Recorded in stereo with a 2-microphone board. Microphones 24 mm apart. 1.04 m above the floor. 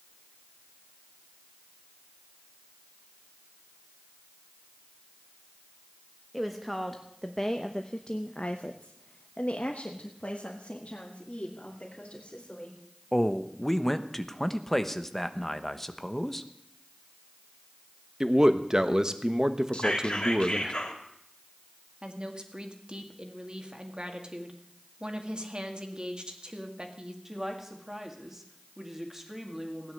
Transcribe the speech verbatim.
It was called the Bay of the Fifteen Islets, and the action took place on Saint John's Eve off the coast of Sicily. Oh, we went to twenty places that night, I suppose. It would, doubtless, be more difficult to endure than... As Noakes breathed deep in relief and gratitude, one of his hands engaged two of Becky's. She liked surprises, which is extremely womanlike.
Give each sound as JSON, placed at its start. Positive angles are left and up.
{"t": 6.3, "sound": "a woman speaking", "side_deg": -10, "distance_m": 1.5}
{"t": 13.1, "sound": "a man speaking", "side_deg": 10, "distance_m": 1.0}
{"t": 18.2, "sound": "a man speaking", "side_deg": -30, "distance_m": 1.1}
{"t": 19.7, "sound": "whispering", "side_deg": 50, "distance_m": 3.0}
{"t": 22.0, "sound": "a woman speaking", "side_deg": -40, "distance_m": 2.0}
{"t": 27.2, "sound": "a woman speaking", "side_deg": -15, "distance_m": 2.5}